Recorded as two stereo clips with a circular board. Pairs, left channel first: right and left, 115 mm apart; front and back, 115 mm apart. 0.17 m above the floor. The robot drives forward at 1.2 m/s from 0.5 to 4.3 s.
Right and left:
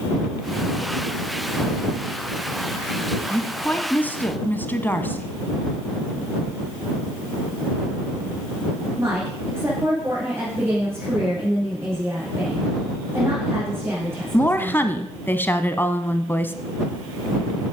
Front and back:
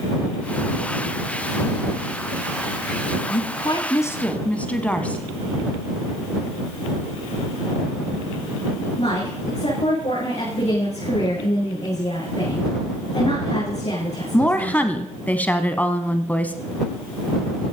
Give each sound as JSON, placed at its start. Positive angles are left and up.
{"t": 3.3, "sound": "a woman speaking", "azimuth_deg": -15, "distance_m": 1.9}
{"t": 9.0, "sound": "a woman speaking", "azimuth_deg": 25, "distance_m": 7.5}
{"t": 14.3, "sound": "a woman speaking", "azimuth_deg": -50, "distance_m": 1.0}